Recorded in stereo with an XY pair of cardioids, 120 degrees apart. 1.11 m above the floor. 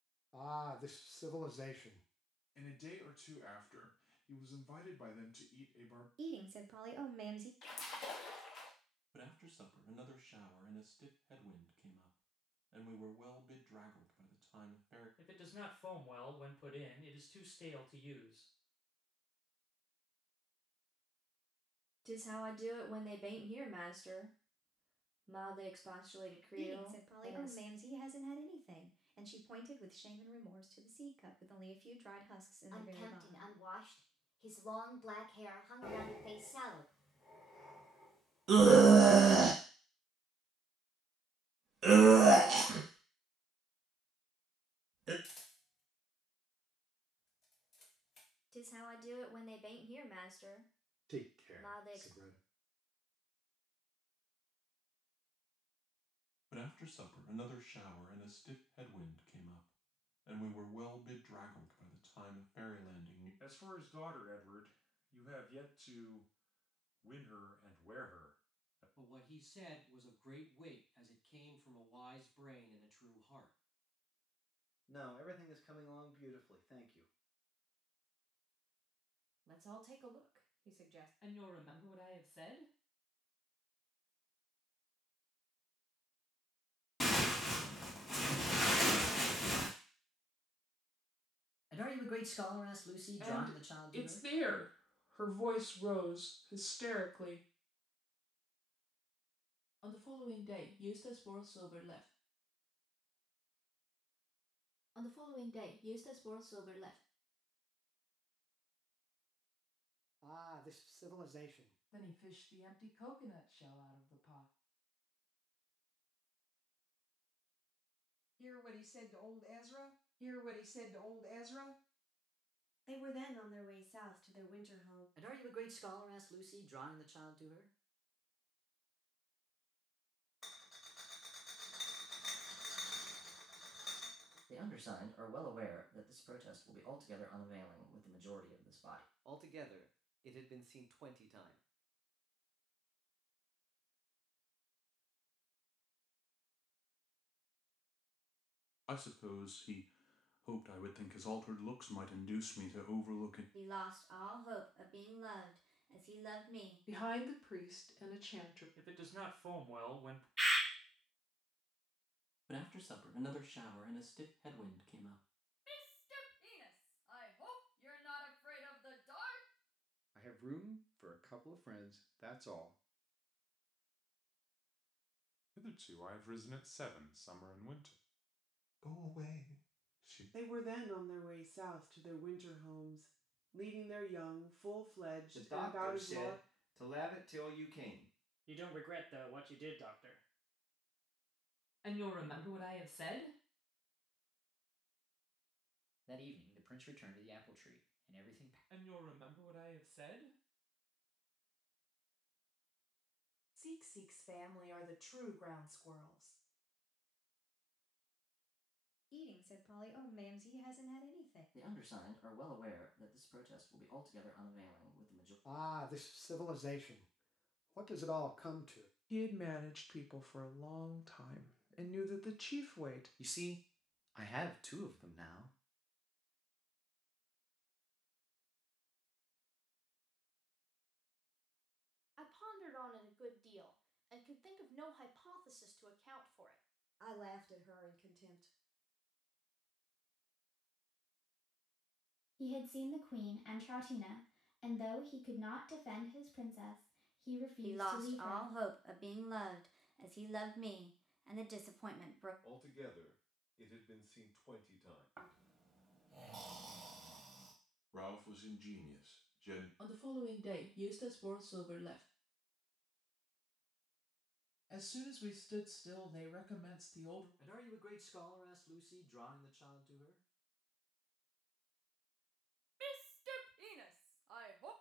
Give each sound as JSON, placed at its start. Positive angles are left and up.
{"t": 0.3, "sound": "a man speaking", "azimuth_deg": 25, "distance_m": 0.7}
{"t": 2.5, "sound": "a man speaking", "azimuth_deg": 45, "distance_m": 0.8}
{"t": 6.2, "sound": "a woman speaking", "azimuth_deg": -60, "distance_m": 0.6}
{"t": 7.6, "sound": "a splash", "azimuth_deg": 60, "distance_m": 0.7}
{"t": 9.1, "sound": "a man speaking", "azimuth_deg": -40, "distance_m": 0.9}
{"t": 15.2, "sound": "a man speaking", "azimuth_deg": 45, "distance_m": 1.1}
{"t": 22.1, "sound": "a woman speaking", "azimuth_deg": -5, "distance_m": 0.6}
{"t": 26.6, "sound": "a woman speaking", "azimuth_deg": -30, "distance_m": 0.7}
{"t": 32.7, "sound": "a woman speaking", "azimuth_deg": 55, "distance_m": 1.0}
{"t": 35.8, "sound": "breathing", "azimuth_deg": 40, "distance_m": 1.1}
{"t": 38.5, "sound": "a scream", "azimuth_deg": -50, "distance_m": 1.1}
{"t": 45.2, "sound": "a camera shutter", "azimuth_deg": 60, "distance_m": 1.0}
{"t": 48.5, "sound": "a woman speaking", "azimuth_deg": 5, "distance_m": 0.7}
{"t": 51.1, "sound": "a man speaking", "azimuth_deg": -35, "distance_m": 0.6}
{"t": 56.5, "sound": "a man speaking", "azimuth_deg": 60, "distance_m": 1.1}
{"t": 63.4, "sound": "a man speaking", "azimuth_deg": 40, "distance_m": 1.2}
{"t": 69.0, "sound": "a man speaking", "azimuth_deg": 25, "distance_m": 1.1}
{"t": 74.9, "sound": "a man speaking", "azimuth_deg": 25, "distance_m": 0.9}
{"t": 79.5, "sound": "a woman speaking", "azimuth_deg": -55, "distance_m": 0.9}
{"t": 81.2, "sound": "a woman speaking", "azimuth_deg": 40, "distance_m": 1.4}
{"t": 87.0, "sound": "tearing paper", "azimuth_deg": 25, "distance_m": 1.1}
{"t": 91.7, "sound": "a man speaking", "azimuth_deg": 40, "distance_m": 1.2}
{"t": 93.2, "sound": "a woman speaking", "azimuth_deg": 25, "distance_m": 1.0}
{"t": 99.8, "sound": "a woman speaking", "azimuth_deg": 45, "distance_m": 1.2}
{"t": 105.0, "sound": "a woman speaking", "azimuth_deg": 15, "distance_m": 0.7}
{"t": 110.2, "sound": "a man speaking", "azimuth_deg": -30, "distance_m": 0.6}
{"t": 111.9, "sound": "a woman speaking", "azimuth_deg": 65, "distance_m": 1.1}
{"t": 118.4, "sound": "a woman speaking", "azimuth_deg": 45, "distance_m": 1.2}
{"t": 120.2, "sound": "a woman speaking", "azimuth_deg": -5, "distance_m": 0.8}
{"t": 122.9, "sound": "a woman speaking", "azimuth_deg": 25, "distance_m": 1.0}
{"t": 125.2, "sound": "a man speaking", "azimuth_deg": -40, "distance_m": 0.7}
{"t": 130.4, "sound": "a rattle", "azimuth_deg": 25, "distance_m": 0.9}
{"t": 134.5, "sound": "a man speaking", "azimuth_deg": -50, "distance_m": 0.9}
{"t": 139.2, "sound": "a man speaking", "azimuth_deg": -55, "distance_m": 0.6}
{"t": 148.9, "sound": "a man speaking", "azimuth_deg": 55, "distance_m": 0.6}
{"t": 153.5, "sound": "a woman speaking", "azimuth_deg": -55, "distance_m": 0.7}
{"t": 156.9, "sound": "a woman speaking", "azimuth_deg": 40, "distance_m": 0.8}
{"t": 158.8, "sound": "a man speaking", "azimuth_deg": -55, "distance_m": 0.6}
{"t": 160.4, "sound": "a bird", "azimuth_deg": 0, "distance_m": 0.6}
{"t": 162.5, "sound": "a man speaking", "azimuth_deg": 10, "distance_m": 0.9}
{"t": 165.7, "sound": "a woman speaking", "azimuth_deg": 30, "distance_m": 1.0}
{"t": 170.2, "sound": "a man speaking", "azimuth_deg": -15, "distance_m": 0.5}
{"t": 175.6, "sound": "a man speaking", "azimuth_deg": 10, "distance_m": 0.6}
{"t": 178.8, "sound": "a man speaking", "azimuth_deg": 40, "distance_m": 1.0}
{"t": 180.3, "sound": "a woman speaking", "azimuth_deg": -35, "distance_m": 0.5}
{"t": 185.3, "sound": "a man speaking", "azimuth_deg": 30, "distance_m": 1.2}
{"t": 188.5, "sound": "a man speaking", "azimuth_deg": -45, "distance_m": 0.6}
{"t": 191.8, "sound": "a woman speaking", "azimuth_deg": 30, "distance_m": 1.2}
{"t": 196.1, "sound": "a man speaking", "azimuth_deg": 0, "distance_m": 0.8}
{"t": 198.7, "sound": "a woman speaking", "azimuth_deg": -55, "distance_m": 0.9}
{"t": 203.6, "sound": "a woman speaking", "azimuth_deg": 40, "distance_m": 1.1}
{"t": 209.1, "sound": "a woman speaking", "azimuth_deg": 55, "distance_m": 0.9}
{"t": 211.5, "sound": "a man speaking", "azimuth_deg": 40, "distance_m": 1.3}
{"t": 215.4, "sound": "a man speaking", "azimuth_deg": 30, "distance_m": 0.6}
{"t": 219.1, "sound": "a woman speaking", "azimuth_deg": 20, "distance_m": 0.5}
{"t": 223.2, "sound": "a man speaking", "azimuth_deg": 5, "distance_m": 0.5}
{"t": 232.2, "sound": "a woman speaking", "azimuth_deg": -20, "distance_m": 0.7}
{"t": 237.0, "sound": "a woman speaking", "azimuth_deg": -40, "distance_m": 0.8}
{"t": 242.4, "sound": "a woman speaking", "azimuth_deg": 45, "distance_m": 1.3}
{"t": 247.6, "sound": "a woman speaking", "azimuth_deg": -10, "distance_m": 0.5}
{"t": 252.4, "sound": "a man speaking", "azimuth_deg": 20, "distance_m": 0.8}
{"t": 255.2, "sound": "snoring", "azimuth_deg": -25, "distance_m": 0.8}
{"t": 257.9, "sound": "a man speaking", "azimuth_deg": 30, "distance_m": 1.2}
{"t": 259.8, "sound": "a woman speaking", "azimuth_deg": -5, "distance_m": 0.8}
{"t": 264.7, "sound": "a woman speaking", "azimuth_deg": 40, "distance_m": 1.2}
{"t": 267.4, "sound": "a man speaking", "azimuth_deg": 30, "distance_m": 0.8}
{"t": 272.8, "sound": "a woman speaking", "azimuth_deg": -60, "distance_m": 0.5}